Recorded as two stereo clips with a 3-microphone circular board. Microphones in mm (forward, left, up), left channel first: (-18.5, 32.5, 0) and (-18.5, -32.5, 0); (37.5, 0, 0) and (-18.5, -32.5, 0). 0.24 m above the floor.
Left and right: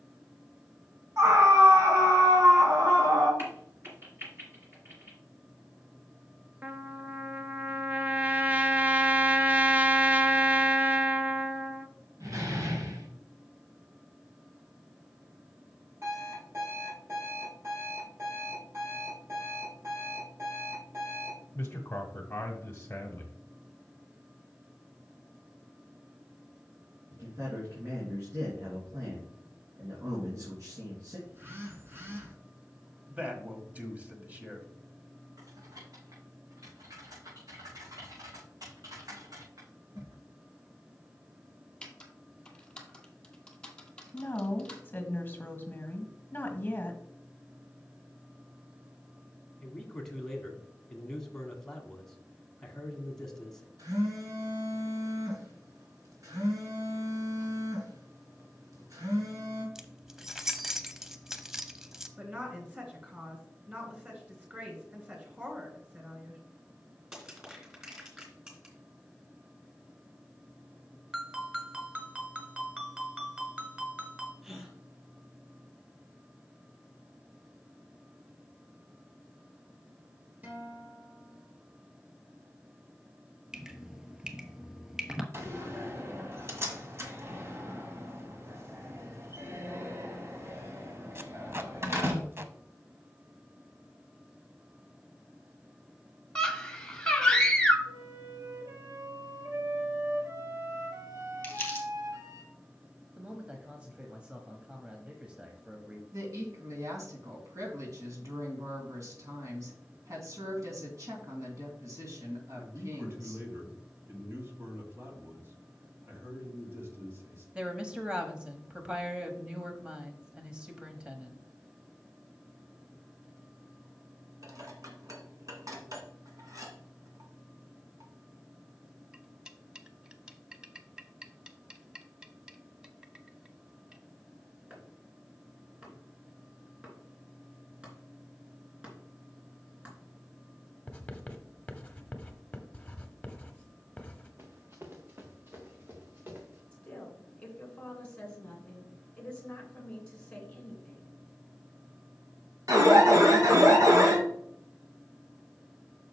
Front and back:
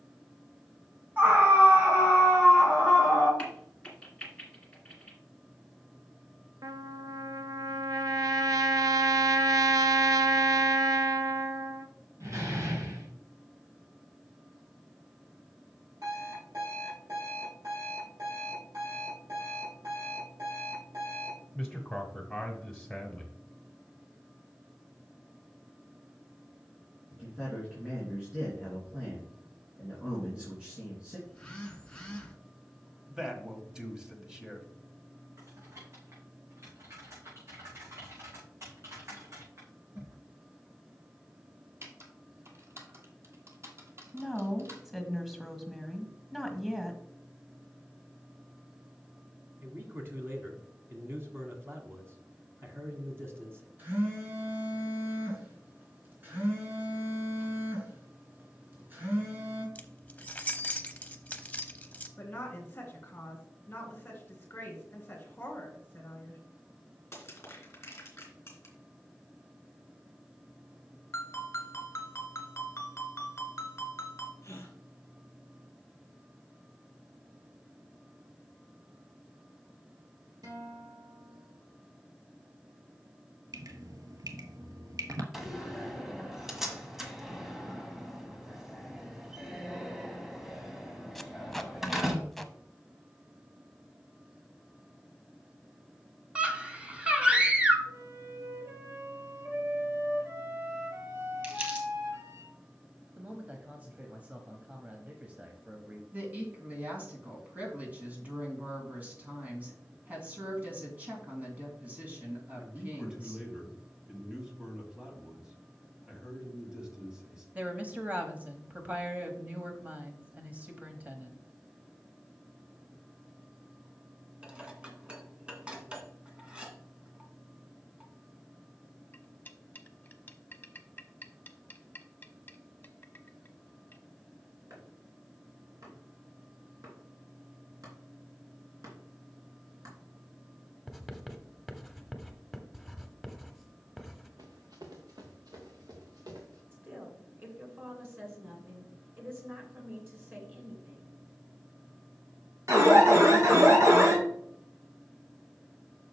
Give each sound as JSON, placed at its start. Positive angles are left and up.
{"t": 1.2, "sound": "a scream", "azimuth_deg": -100, "distance_m": 1.8}
{"t": 3.4, "sound": "a crack", "azimuth_deg": -40, "distance_m": 2.0}
{"t": 6.6, "sound": "a trumpet", "azimuth_deg": -155, "distance_m": 0.6}
{"t": 12.2, "sound": "a door slam", "azimuth_deg": -115, "distance_m": 2.5}
{"t": 16.0, "sound": "an alarm clock", "azimuth_deg": -130, "distance_m": 4.0}
{"t": 21.6, "sound": "a man speaking", "azimuth_deg": 120, "distance_m": 1.1}
{"t": 27.1, "sound": "a man speaking", "azimuth_deg": -75, "distance_m": 3.0}
{"t": 31.3, "sound": "a phone buzzing", "azimuth_deg": -40, "distance_m": 1.5}
{"t": 33.1, "sound": "a man speaking", "azimuth_deg": -85, "distance_m": 1.4}
{"t": 35.4, "sound": "typing on a keyboard", "azimuth_deg": -110, "distance_m": 5.0}
{"t": 41.8, "sound": "typing on a keyboard", "azimuth_deg": 165, "distance_m": 1.4}
{"t": 44.1, "sound": "a woman speaking", "azimuth_deg": 135, "distance_m": 1.8}
{"t": 49.6, "sound": "a man speaking", "azimuth_deg": 170, "distance_m": 1.7}
{"t": 53.8, "sound": "a phone buzzing", "azimuth_deg": -95, "distance_m": 3.0}
{"t": 59.8, "sound": "keys jangling", "azimuth_deg": -10, "distance_m": 0.7}
{"t": 62.2, "sound": "a woman speaking", "azimuth_deg": -25, "distance_m": 3.0}
{"t": 67.1, "sound": "crushing", "azimuth_deg": -15, "distance_m": 3.0}
{"t": 71.1, "sound": "a ringtone", "azimuth_deg": -15, "distance_m": 1.8}
{"t": 74.4, "sound": "a gasp", "azimuth_deg": -10, "distance_m": 2.5}
{"t": 80.4, "sound": "a guitar", "azimuth_deg": -150, "distance_m": 2.0}
{"t": 83.5, "sound": "dripping", "azimuth_deg": -170, "distance_m": 0.9}
{"t": 85.3, "sound": "a door slam", "azimuth_deg": -65, "distance_m": 1.5}
{"t": 91.2, "sound": "tape being pulled", "azimuth_deg": -55, "distance_m": 0.6}
{"t": 96.3, "sound": "a scream", "azimuth_deg": 155, "distance_m": 1.1}
{"t": 97.9, "sound": "a flute", "azimuth_deg": -110, "distance_m": 2.0}
{"t": 101.4, "sound": "crumpling", "azimuth_deg": 155, "distance_m": 3.0}
{"t": 103.2, "sound": "a man speaking", "azimuth_deg": -130, "distance_m": 1.2}
{"t": 106.1, "sound": "a woman speaking", "azimuth_deg": -90, "distance_m": 2.5}
{"t": 112.6, "sound": "a man speaking", "azimuth_deg": -80, "distance_m": 2.0}
{"t": 117.5, "sound": "a woman speaking", "azimuth_deg": -140, "distance_m": 1.2}
{"t": 124.4, "sound": "dishes clattering", "azimuth_deg": -80, "distance_m": 1.5}
{"t": 129.1, "sound": "cutlery clinking", "azimuth_deg": -15, "distance_m": 0.7}
{"t": 134.7, "sound": "chopping", "azimuth_deg": -160, "distance_m": 3.0}
{"t": 140.9, "sound": "writing", "azimuth_deg": 125, "distance_m": 1.0}
{"t": 144.4, "sound": "running footsteps", "azimuth_deg": -140, "distance_m": 1.4}
{"t": 146.7, "sound": "a woman speaking", "azimuth_deg": 160, "distance_m": 2.5}
{"t": 152.7, "sound": "an alarm", "azimuth_deg": -115, "distance_m": 3.0}